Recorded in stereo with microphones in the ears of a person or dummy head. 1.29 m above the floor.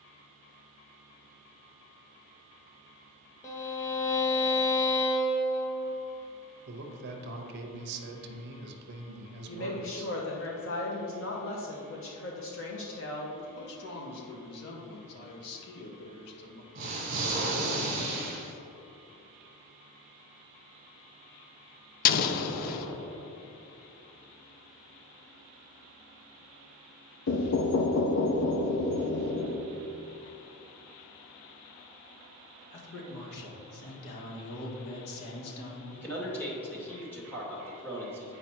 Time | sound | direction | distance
3.4 | a violin | 15° left (ahead or behind) | 1.1 m
6.7 | a man speaking | 65° right (ahead or behind) | 1.0 m
9.5 | a woman speaking | 70° left (ahead or behind) | 1.3 m
13.6 | a man speaking | 60° left (ahead or behind) | 1.4 m
16.8 | an explosion | 50° right (ahead or behind) | 1.9 m
22.1 | an explosion | 45° left (ahead or behind) | 0.5 m
27.3 | knocking | 55° left (ahead or behind) | 0.8 m
32.7 | a man speaking | 55° left (ahead or behind) | 1.7 m
35.9 | a man speaking | 10° left (ahead or behind) | 2 m